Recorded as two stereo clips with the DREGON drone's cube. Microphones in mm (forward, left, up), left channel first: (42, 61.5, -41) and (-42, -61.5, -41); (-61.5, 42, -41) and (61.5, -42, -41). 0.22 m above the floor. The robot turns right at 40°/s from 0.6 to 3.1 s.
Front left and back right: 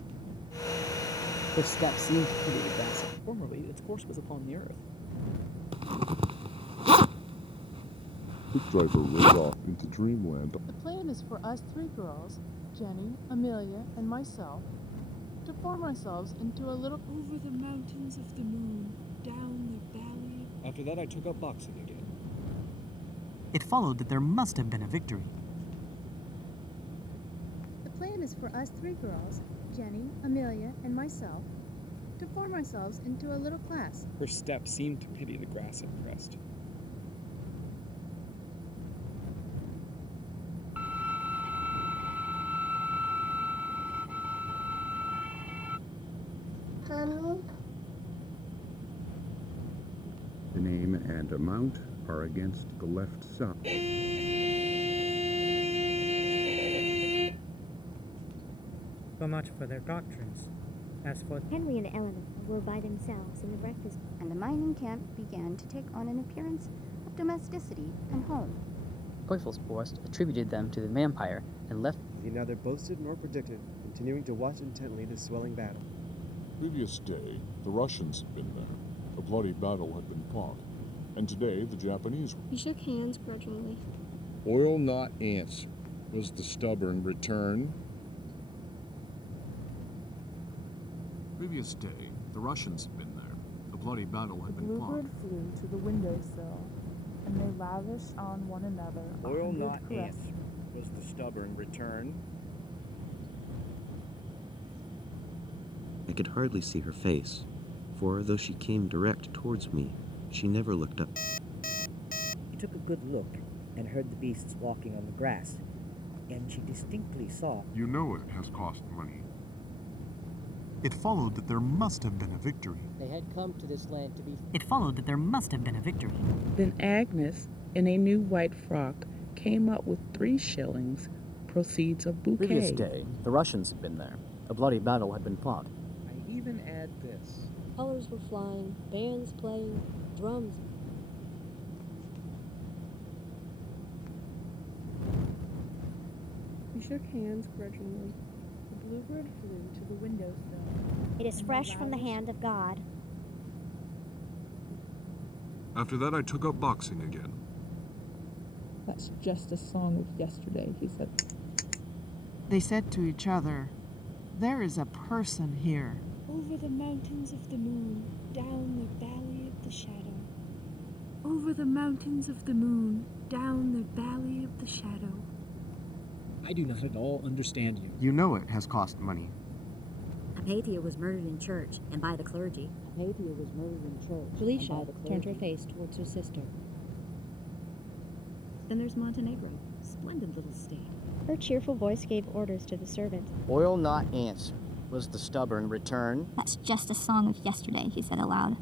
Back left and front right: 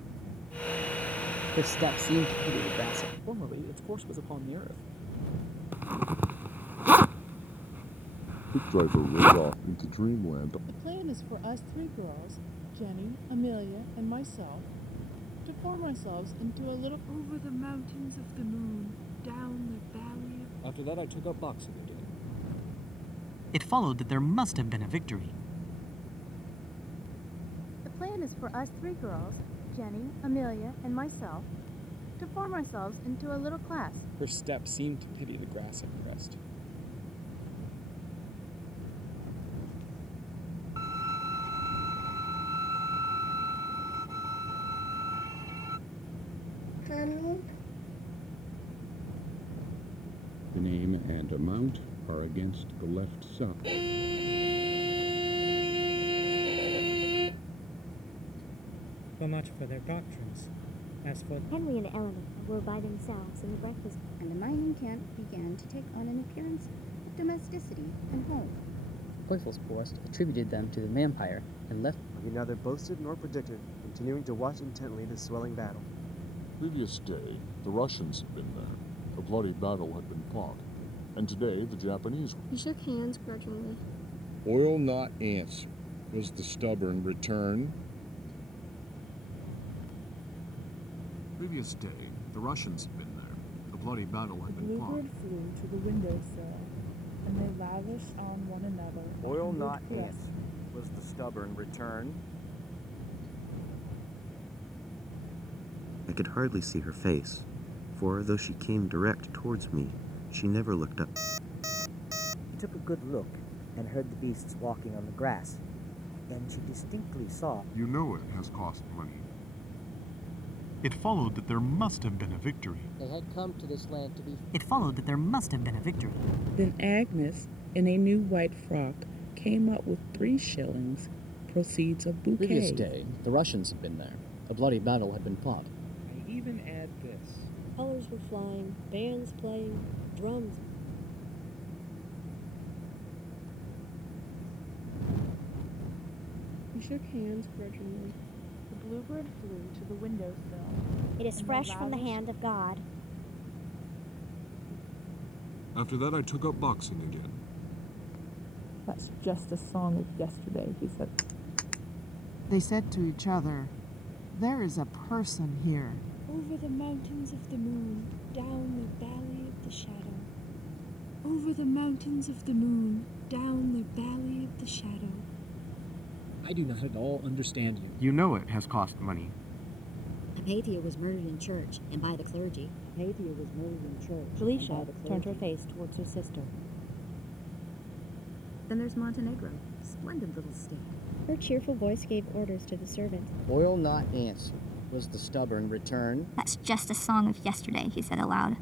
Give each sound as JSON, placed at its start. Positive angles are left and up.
{"t": 1.6, "sound": "a man speaking", "azimuth_deg": 0}
{"t": 3.3, "sound": "a man speaking", "azimuth_deg": 20}
{"t": 5.7, "sound": "a zipper", "azimuth_deg": -105}
{"t": 8.5, "sound": "a man speaking", "azimuth_deg": 95}
{"t": 10.7, "sound": "a woman speaking", "azimuth_deg": -10}
{"t": 17.1, "sound": "a woman speaking", "azimuth_deg": -110}
{"t": 20.6, "sound": "a man speaking", "azimuth_deg": 90}
{"t": 23.5, "sound": "a man speaking", "azimuth_deg": -115}
{"t": 27.9, "sound": "a woman speaking", "azimuth_deg": 65}
{"t": 34.2, "sound": "a man speaking", "azimuth_deg": 15}
{"t": 40.8, "sound": "a violin", "azimuth_deg": -60}
{"t": 46.8, "sound": "a child speaking", "azimuth_deg": 175}
{"t": 50.5, "sound": "a man speaking", "azimuth_deg": -60}
{"t": 53.6, "sound": "a violin", "azimuth_deg": -85}
{"t": 59.2, "sound": "a man speaking", "azimuth_deg": 130}
{"t": 61.5, "sound": "a woman speaking", "azimuth_deg": 95}
{"t": 64.2, "sound": "a woman speaking", "azimuth_deg": 150}
{"t": 69.3, "sound": "a man speaking", "azimuth_deg": 150}
{"t": 72.1, "sound": "a man speaking", "azimuth_deg": -150}
{"t": 76.6, "sound": "a man speaking", "azimuth_deg": 95}
{"t": 82.5, "sound": "a woman speaking", "azimuth_deg": 95}
{"t": 84.5, "sound": "a man speaking", "azimuth_deg": 10}
{"t": 91.4, "sound": "a man speaking", "azimuth_deg": 100}
{"t": 94.5, "sound": "a woman speaking", "azimuth_deg": -10}
{"t": 99.2, "sound": "a man speaking", "azimuth_deg": 80}
{"t": 106.1, "sound": "a man speaking", "azimuth_deg": -95}
{"t": 111.2, "sound": "an alarm clock", "azimuth_deg": 35}
{"t": 112.5, "sound": "a man speaking", "azimuth_deg": -145}
{"t": 117.7, "sound": "a man speaking", "azimuth_deg": 115}
{"t": 120.8, "sound": "a man speaking", "azimuth_deg": -145}
{"t": 123.0, "sound": "a man speaking", "azimuth_deg": -160}
{"t": 124.5, "sound": "a man speaking", "azimuth_deg": 110}
{"t": 126.6, "sound": "a woman speaking", "azimuth_deg": -40}
{"t": 132.4, "sound": "a man speaking", "azimuth_deg": -50}
{"t": 136.1, "sound": "a man speaking", "azimuth_deg": -60}
{"t": 137.8, "sound": "a woman speaking", "azimuth_deg": -65}
{"t": 146.7, "sound": "a woman speaking", "azimuth_deg": -50}
{"t": 148.7, "sound": "a woman speaking", "azimuth_deg": 50}
{"t": 151.2, "sound": "a woman speaking", "azimuth_deg": -80}
{"t": 155.8, "sound": "a man speaking", "azimuth_deg": 140}
{"t": 158.9, "sound": "a woman speaking", "azimuth_deg": 70}
{"t": 161.2, "sound": "crushing", "azimuth_deg": 65}
{"t": 162.5, "sound": "a woman speaking", "azimuth_deg": 140}
{"t": 166.3, "sound": "a woman speaking", "azimuth_deg": 100}
{"t": 171.2, "sound": "a woman speaking", "azimuth_deg": 160}
{"t": 176.4, "sound": "a man speaking", "azimuth_deg": 15}
{"t": 178.0, "sound": "a man speaking", "azimuth_deg": 25}
{"t": 180.4, "sound": "a woman speaking", "azimuth_deg": 165}
{"t": 182.8, "sound": "a woman speaking", "azimuth_deg": 110}
{"t": 184.4, "sound": "a woman speaking", "azimuth_deg": -140}
{"t": 188.7, "sound": "a woman speaking", "azimuth_deg": 80}
{"t": 191.3, "sound": "a woman speaking", "azimuth_deg": 140}
{"t": 193.5, "sound": "a man speaking", "azimuth_deg": 150}
{"t": 196.4, "sound": "a woman speaking", "azimuth_deg": -125}